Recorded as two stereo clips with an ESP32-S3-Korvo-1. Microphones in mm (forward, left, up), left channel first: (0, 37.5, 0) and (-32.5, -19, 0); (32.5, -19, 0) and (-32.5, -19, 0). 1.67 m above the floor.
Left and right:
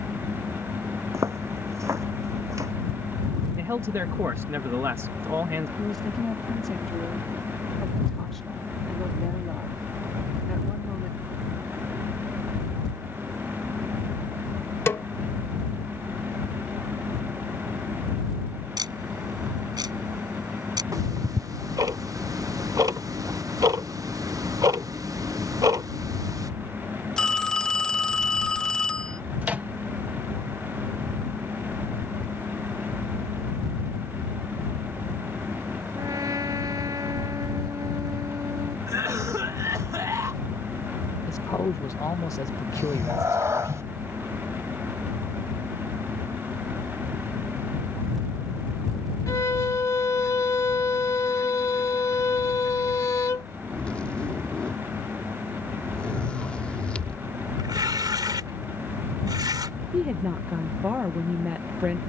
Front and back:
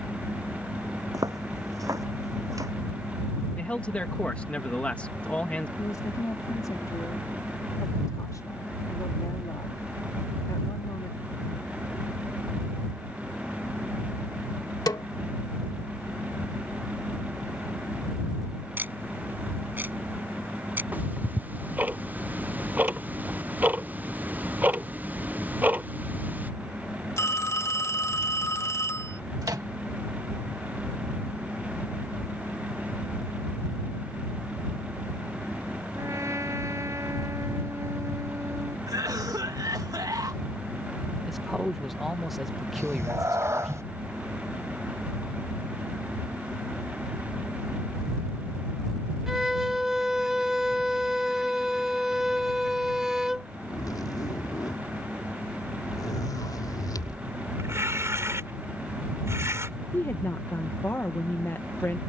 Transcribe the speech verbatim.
They held to their course, nevertheless, with all hands. He was looking at Prince Andrew, at Natasha, and looked very odd. At one moment, was almost as peculiar as his person. He had not gone far when he met Brent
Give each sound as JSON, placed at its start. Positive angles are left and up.
{"t": 1.1, "sound": "footsteps", "azimuth_deg": -160}
{"t": 3.6, "sound": "a man speaking", "azimuth_deg": -70}
{"t": 5.8, "sound": "a woman speaking", "azimuth_deg": -25}
{"t": 14.9, "sound": "a snare drum", "azimuth_deg": 10}
{"t": 18.8, "sound": "ticking", "azimuth_deg": -120}
{"t": 20.9, "sound": "ticking", "azimuth_deg": -120}
{"t": 27.2, "sound": "a phone ringing", "azimuth_deg": -15}
{"t": 29.4, "sound": "a microwave", "azimuth_deg": 175}
{"t": 36.0, "sound": "a trumpet", "azimuth_deg": -140}
{"t": 38.9, "sound": "a cough", "azimuth_deg": -160}
{"t": 41.3, "sound": "a man speaking", "azimuth_deg": 95}
{"t": 42.8, "sound": "a cat meowing", "azimuth_deg": -150}
{"t": 49.3, "sound": "a violin", "azimuth_deg": 100}
{"t": 53.7, "sound": "a zipper", "azimuth_deg": -10}
{"t": 57.6, "sound": "tearing paper", "azimuth_deg": -130}
{"t": 59.9, "sound": "a woman speaking", "azimuth_deg": -55}